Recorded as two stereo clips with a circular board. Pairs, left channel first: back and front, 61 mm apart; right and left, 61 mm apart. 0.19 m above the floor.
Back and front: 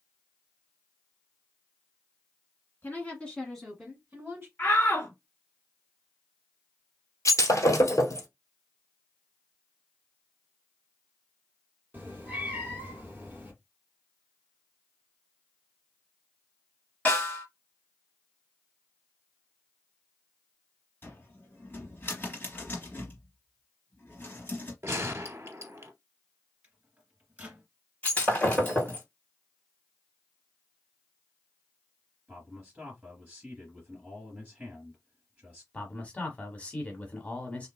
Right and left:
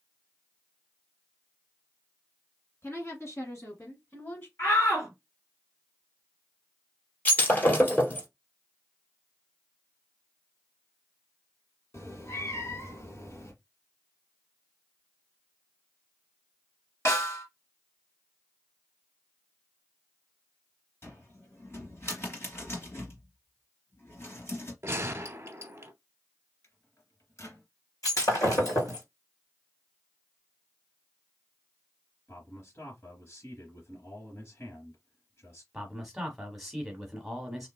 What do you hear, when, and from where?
2.8 s a woman speaking: 130° right, 1.7 m; by 4.5 s 50° right, 1.7 m
4.6 s a shout: 115° right, 2.5 m
7.2 s breaking glass: 150° right, 1.9 m
11.9 s a cat meowing: 60° right, 2 m
17.1 s a snare drum: 120° right, 2.5 m
21.0 s a cupboard door: 130° right, 2.5 m
24.8 s a gunshot: 45° left, 0.7 m
26.6 s a microwave: 65° right, 1.7 m
28.0 s breaking glass: 110° right, 2.5 m
32.3 s a man speaking: 65° right, 2 m
35.7 s a man speaking: 170° left, 1.0 m